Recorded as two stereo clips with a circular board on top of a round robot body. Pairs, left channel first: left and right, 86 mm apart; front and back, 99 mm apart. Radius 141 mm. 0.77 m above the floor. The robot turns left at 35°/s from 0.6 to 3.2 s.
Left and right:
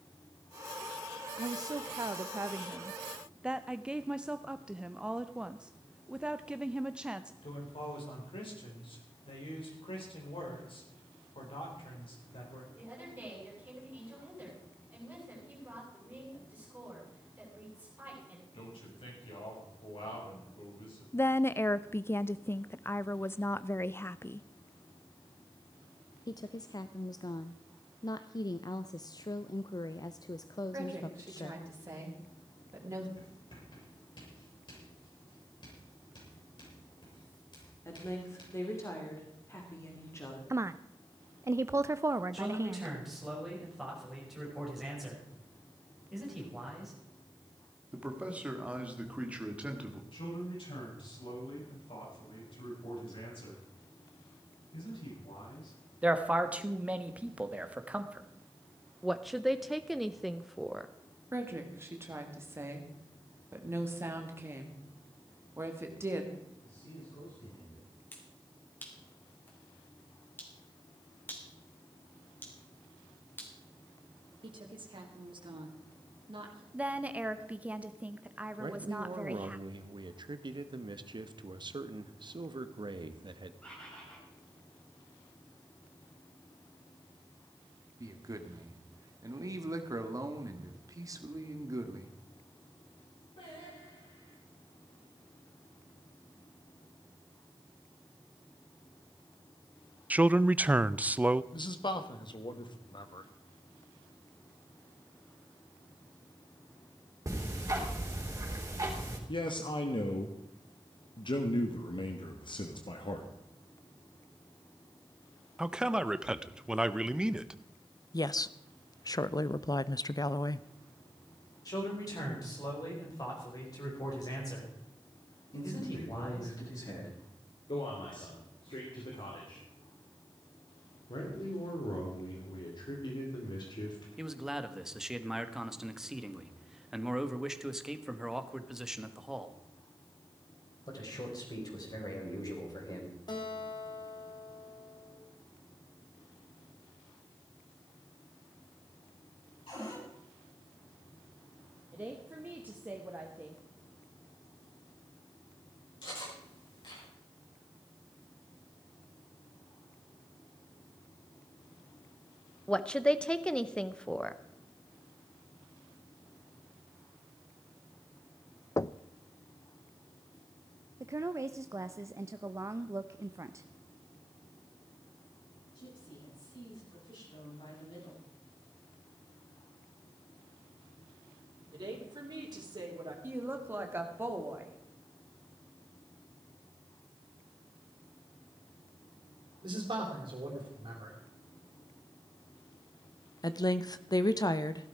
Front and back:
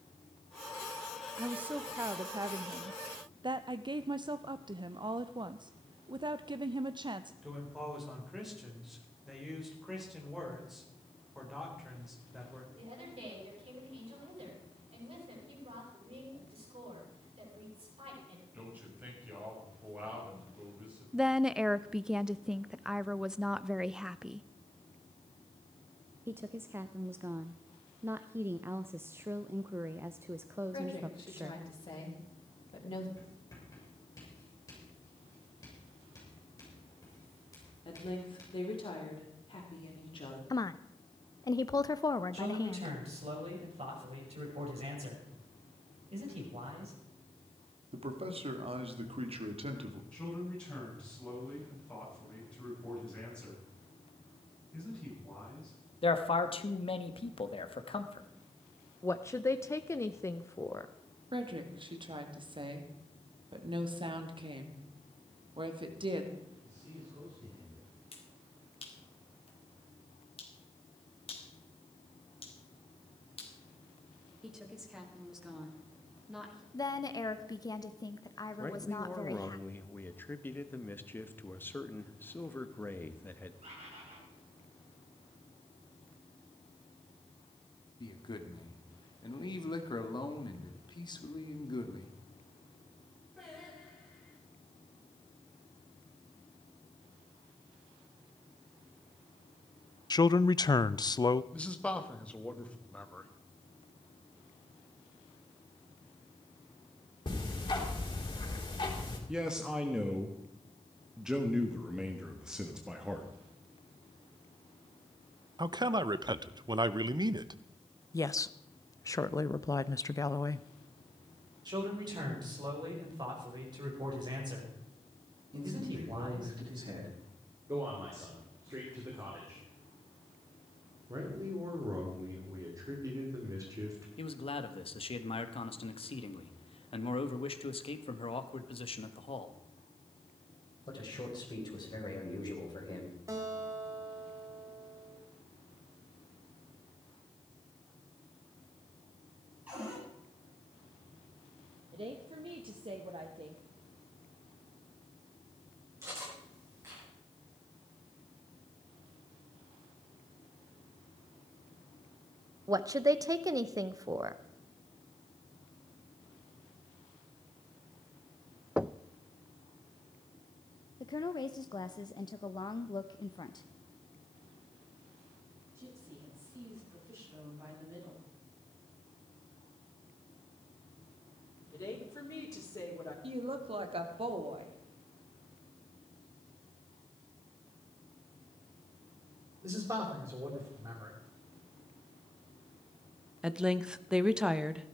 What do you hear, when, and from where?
1.4 s a woman speaking: 100° right, 0.6 m; by 7.3 s 165° right, 0.6 m
7.4 s a man speaking: 95° left, 4.5 m
12.8 s a woman speaking: 160° right, 8 m
18.5 s a man speaking: 105° left, 6 m
21.1 s a woman speaking: 105° left, 0.5 m
26.3 s a woman speaking: 120° left, 0.6 m
30.7 s a woman speaking: 30° right, 4 m
33.2 s writing: 60° left, 7 m
37.9 s a woman speaking: 35° left, 3 m
40.5 s a woman speaking: 40° right, 0.6 m
42.3 s a man speaking: 175° right, 5.5 m
47.9 s a man speaking: 165° right, 2.0 m
50.1 s a man speaking: 80° left, 8.5 m
56.0 s a man speaking: 15° right, 1.5 m
59.0 s a woman speaking: 5° right, 0.9 m
61.3 s a woman speaking: 150° right, 2 m
66.6 s a man speaking: 130° left, 6 m
68.1 s a finger snap: 25° left, 3 m
74.4 s a woman speaking: 95° right, 2.5 m
76.7 s a woman speaking: 25° right, 1.2 m
78.6 s a man speaking: 70° right, 1.3 m
83.6 s a bird: 170° left, 4.5 m
88.0 s a man speaking: 40° right, 1.8 m
93.4 s singing: 90° left, 7 m
100.1 s a man speaking: 25° right, 0.6 m
101.5 s a man speaking: 75° left, 1.5 m
107.3 s ticking: 40° right, 4 m
109.3 s a man speaking: 100° left, 1.5 m
115.6 s a man speaking: 165° right, 0.8 m
118.1 s a woman speaking: 55° left, 0.7 m
121.7 s a man speaking: 135° left, 5 m
125.5 s a man speaking: 135° left, 9.5 m
127.7 s a man speaking: 120° left, 3 m
131.1 s a man speaking: 125° left, 3 m
134.2 s a man speaking: 5° right, 1.4 m
140.9 s a man speaking: 45° left, 4 m
143.3 s a guitar: 120° left, 2.5 m
149.7 s a cupboard door: 105° left, 9.5 m
151.9 s a woman speaking: 160° right, 1.4 m
156.0 s cutlery clinking: 115° left, 9.5 m
162.7 s a woman speaking: 160° left, 0.8 m
168.8 s knocking: 105° left, 0.5 m
171.0 s a woman speaking: 40° right, 0.6 m
175.8 s a woman speaking: 120° left, 9.5 m
181.7 s a woman speaking: 50° right, 3 m
183.2 s a woman speaking: 155° right, 1.8 m
189.6 s a man speaking: 125° right, 3.5 m
193.4 s a woman speaking: 100° left, 1.0 m